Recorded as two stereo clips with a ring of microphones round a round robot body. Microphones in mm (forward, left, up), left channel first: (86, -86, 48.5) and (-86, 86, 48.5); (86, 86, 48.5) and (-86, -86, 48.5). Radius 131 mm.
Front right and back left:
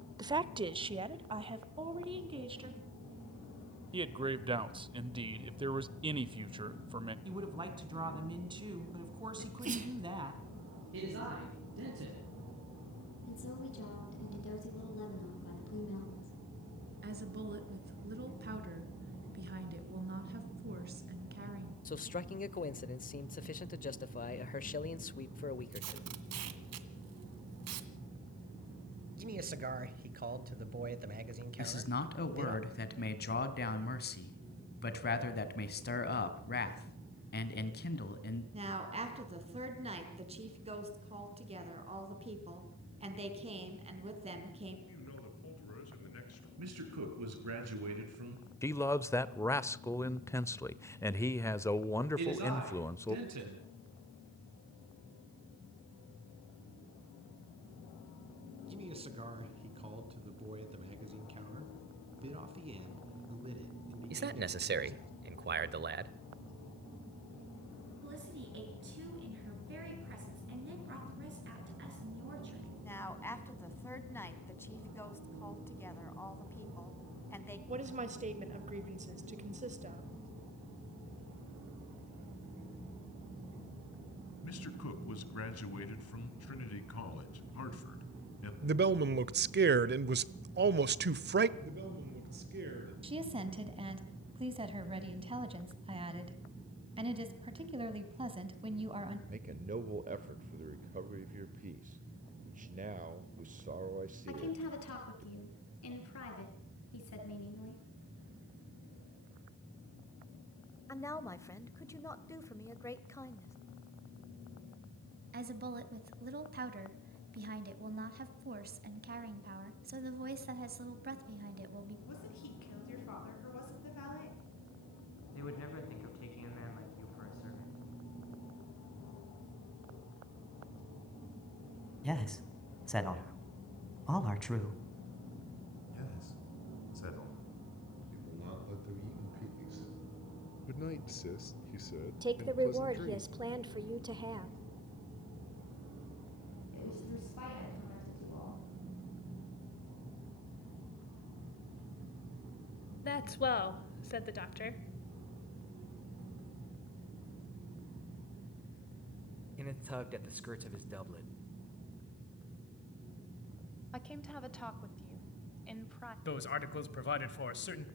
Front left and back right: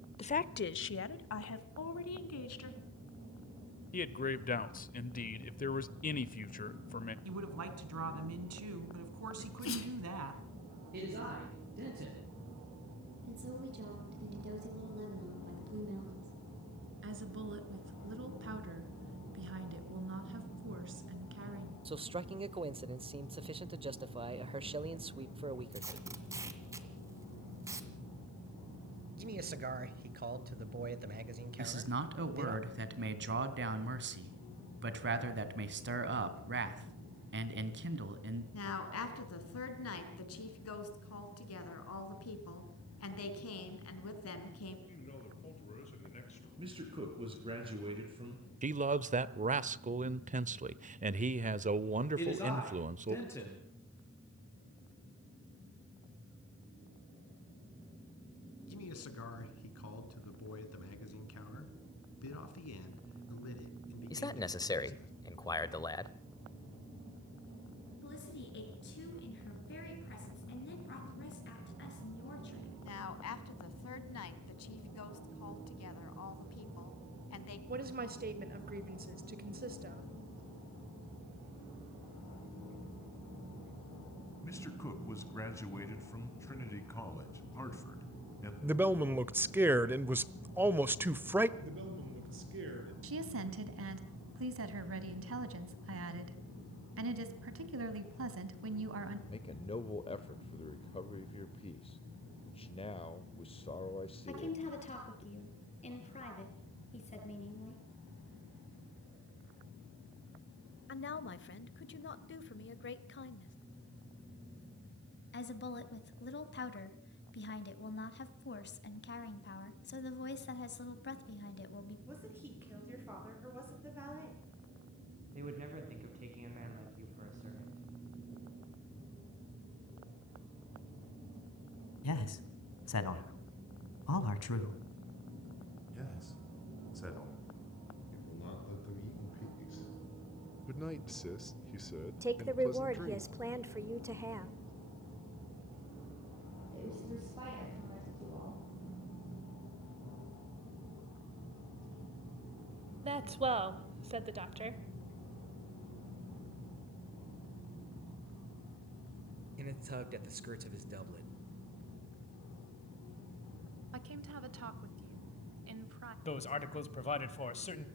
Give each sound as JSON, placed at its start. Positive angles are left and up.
{"t": 0.2, "sound": "a woman speaking", "azimuth_deg": 80, "distance_m": 0.9}
{"t": 3.9, "sound": "a man speaking", "azimuth_deg": 75, "distance_m": 1.3}
{"t": 7.2, "sound": "a woman speaking", "azimuth_deg": -155, "distance_m": 4.0}
{"t": 9.4, "sound": "a sneeze", "azimuth_deg": 75, "distance_m": 3.5}
{"t": 10.9, "sound": "a man speaking", "azimuth_deg": 175, "distance_m": 7.5}
{"t": 13.2, "sound": "a woman speaking", "azimuth_deg": -85, "distance_m": 10.0}
{"t": 17.0, "sound": "a woman speaking", "azimuth_deg": -175, "distance_m": 4.0}
{"t": 21.9, "sound": "a man speaking", "azimuth_deg": -80, "distance_m": 1.1}
{"t": 25.7, "sound": "tape being pulled", "azimuth_deg": 145, "distance_m": 2.0}
{"t": 29.2, "sound": "a man speaking", "azimuth_deg": 180, "distance_m": 2.0}
{"t": 31.6, "sound": "a man speaking", "azimuth_deg": -95, "distance_m": 3.0}
{"t": 38.5, "sound": "a woman speaking", "azimuth_deg": 70, "distance_m": 5.0}
{"t": 44.9, "sound": "a man speaking", "azimuth_deg": -20, "distance_m": 7.0}
{"t": 46.6, "sound": "a man speaking", "azimuth_deg": 155, "distance_m": 8.0}
{"t": 48.6, "sound": "a man speaking", "azimuth_deg": -115, "distance_m": 1.1}
{"t": 52.2, "sound": "a man speaking", "azimuth_deg": 125, "distance_m": 9.0}
{"t": 58.7, "sound": "a man speaking", "azimuth_deg": 70, "distance_m": 3.5}
{"t": 64.1, "sound": "a man speaking", "azimuth_deg": 115, "distance_m": 1.3}
{"t": 68.0, "sound": "a woman speaking", "azimuth_deg": 90, "distance_m": 6.0}
{"t": 72.8, "sound": "a woman speaking", "azimuth_deg": 35, "distance_m": 2.5}
{"t": 77.7, "sound": "a woman speaking", "azimuth_deg": -175, "distance_m": 2.0}
{"t": 84.4, "sound": "a man speaking", "azimuth_deg": -35, "distance_m": 3.5}
{"t": 88.6, "sound": "a man speaking", "azimuth_deg": 145, "distance_m": 1.1}
{"t": 91.6, "sound": "a man speaking", "azimuth_deg": -175, "distance_m": 7.0}
{"t": 93.0, "sound": "a woman speaking", "azimuth_deg": -160, "distance_m": 3.0}
{"t": 99.3, "sound": "a man speaking", "azimuth_deg": 100, "distance_m": 1.2}
{"t": 104.3, "sound": "a woman speaking", "azimuth_deg": -20, "distance_m": 7.5}
{"t": 110.9, "sound": "a woman speaking", "azimuth_deg": 30, "distance_m": 1.7}
{"t": 115.3, "sound": "a woman speaking", "azimuth_deg": 85, "distance_m": 2.5}
{"t": 122.1, "sound": "a woman speaking", "azimuth_deg": -55, "distance_m": 9.5}
{"t": 125.3, "sound": "a man speaking", "azimuth_deg": -75, "distance_m": 3.0}
{"t": 132.0, "sound": "a man speaking", "azimuth_deg": 45, "distance_m": 2.5}
{"t": 135.9, "sound": "a man speaking", "azimuth_deg": -45, "distance_m": 5.5}
{"t": 138.1, "sound": "a man speaking", "azimuth_deg": 85, "distance_m": 8.0}
{"t": 140.7, "sound": "a man speaking", "azimuth_deg": -45, "distance_m": 1.1}
{"t": 142.2, "sound": "a woman speaking", "azimuth_deg": 170, "distance_m": 1.5}
{"t": 146.7, "sound": "a woman speaking", "azimuth_deg": -60, "distance_m": 9.0}
{"t": 153.0, "sound": "a woman speaking", "azimuth_deg": -80, "distance_m": 1.8}
{"t": 159.6, "sound": "a man speaking", "azimuth_deg": -145, "distance_m": 1.8}
{"t": 163.9, "sound": "a woman speaking", "azimuth_deg": -130, "distance_m": 2.0}
{"t": 166.2, "sound": "a man speaking", "azimuth_deg": -15, "distance_m": 2.0}